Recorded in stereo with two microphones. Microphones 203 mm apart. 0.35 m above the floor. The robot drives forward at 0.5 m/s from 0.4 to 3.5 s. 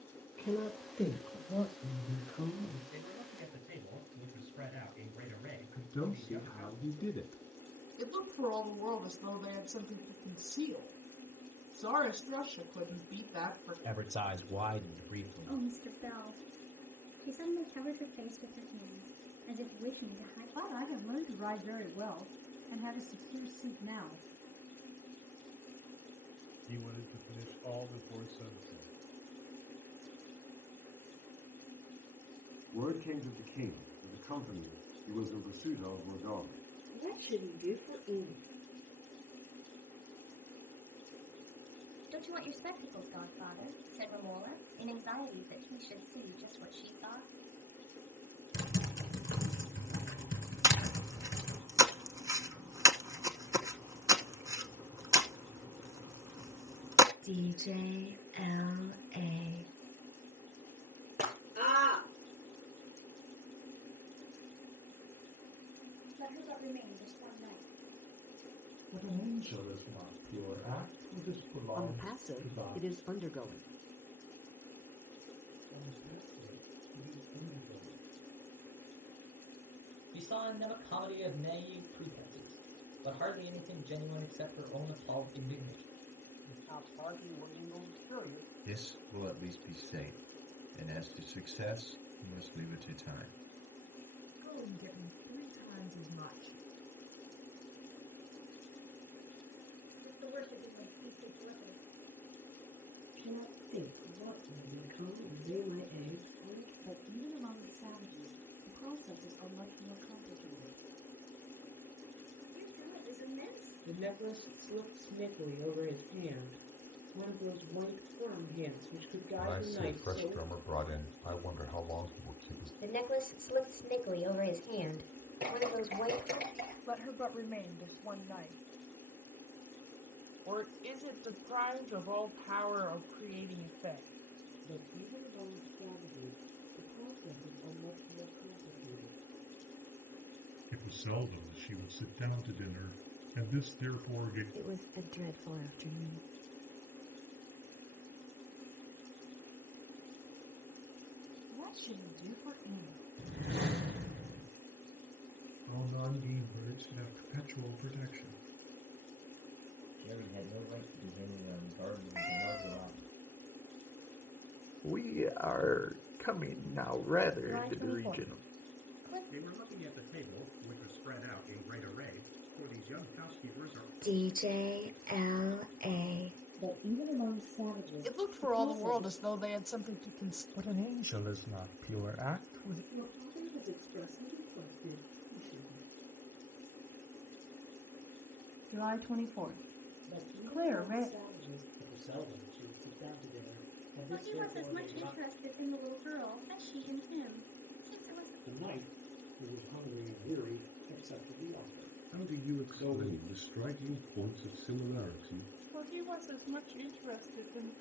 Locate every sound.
0.4 s a woman speaking: 10° left (ahead or behind), 1.2 m; by 2.8 s 5° left (ahead or behind), 2 m
2.9 s a man speaking: 75° right (ahead or behind), 7 m; by 6.7 s 70° right (ahead or behind), 7.5 m
5.7 s a man speaking: 20° left (ahead or behind), 3 m
8.0 s a woman speaking: 25° right (ahead or behind), 4 m
13.8 s a man speaking: 35° right (ahead or behind), 1.7 m
15.5 s a woman speaking: 10° right (ahead or behind), 6 m
20.6 s a woman speaking: 20° right (ahead or behind), 3 m
26.7 s a man speaking: 15° left (ahead or behind), 1.5 m
32.7 s a man speaking: 15° right (ahead or behind), 3 m
36.9 s a woman speaking: 45° right (ahead or behind), 7.5 m
42.1 s a woman speaking: 50° right (ahead or behind), 2 m
48.5 s typing on a keyboard: 65° right (ahead or behind), 3.5 m
50.6 s breathing: 15° right (ahead or behind), 0.8 m
57.2 s a woman speaking: 60° right (ahead or behind), 3.5 m
61.2 s a scream: 60° right (ahead or behind), 8 m
66.2 s a woman speaking: 50° right (ahead or behind), 6 m
68.9 s a man speaking: 35° right (ahead or behind), 3 m
71.7 s a man speaking: 5° left (ahead or behind), 0.9 m
75.7 s a man speaking: 55° right (ahead or behind), 10 m
80.1 s a man speaking: 70° right (ahead or behind), 7 m
86.5 s a man speaking: 25° left (ahead or behind), 1.7 m
88.7 s a man speaking: 50° right (ahead or behind), 2.5 m
94.4 s a woman speaking: 70° right (ahead or behind), 3 m
100.0 s a woman speaking: 55° right (ahead or behind), 4 m
103.2 s a woman speaking: 40° right (ahead or behind), 4 m
106.8 s a woman speaking: 5° right (ahead or behind), 3 m
112.5 s a woman speaking: 60° right (ahead or behind), 6 m
113.8 s a woman speaking: 60° right (ahead or behind), 6 m
119.4 s a man speaking: 25° left (ahead or behind), 1.7 m
122.8 s a woman speaking: 45° left (ahead or behind), 1.5 m
125.4 s dripping: 55° right (ahead or behind), 9 m
126.9 s a woman speaking: 10° left (ahead or behind), 1.5 m
130.5 s a woman speaking: 35° right (ahead or behind), 1.3 m
134.6 s a woman speaking: 40° right (ahead or behind), 3.5 m
140.7 s a man speaking: 65° right (ahead or behind), 2.5 m
144.5 s a woman speaking: 15° right (ahead or behind), 0.9 m
151.5 s a woman speaking: 20° right (ahead or behind), 2.5 m
153.2 s a whoosh: 60° right (ahead or behind), 2.5 m
155.7 s a man speaking: 60° right (ahead or behind), 3.5 m
160.0 s a man speaking: 50° right (ahead or behind), 2.5 m
161.9 s a cat meowing: 15° right (ahead or behind), 0.9 m
164.8 s a man speaking: 15° left (ahead or behind), 0.9 m
167.5 s a woman speaking: 40° right (ahead or behind), 1.8 m
169.3 s a man speaking: 75° right (ahead or behind), 5 m
174.0 s a woman speaking: 45° right (ahead or behind), 1.1 m
176.6 s a woman speaking: 35° right (ahead or behind), 6.5 m
178.0 s a woman speaking: centre (ahead or behind), 0.8 m
180.5 s a man speaking: 20° right (ahead or behind), 0.9 m
182.9 s a woman speaking: 45° right (ahead or behind), 4.5 m
188.7 s a woman speaking: 10° right (ahead or behind), 2.5 m
190.1 s a woman speaking: 70° right (ahead or behind), 7 m
191.8 s a man speaking: 55° right (ahead or behind), 5.5 m
194.1 s a woman speaking: 65° right (ahead or behind), 1.9 m
198.5 s a man speaking: 50° right (ahead or behind), 6 m
202.1 s a man speaking: 75° right (ahead or behind), 5.5 m
205.7 s a woman speaking: 30° right (ahead or behind), 1.8 m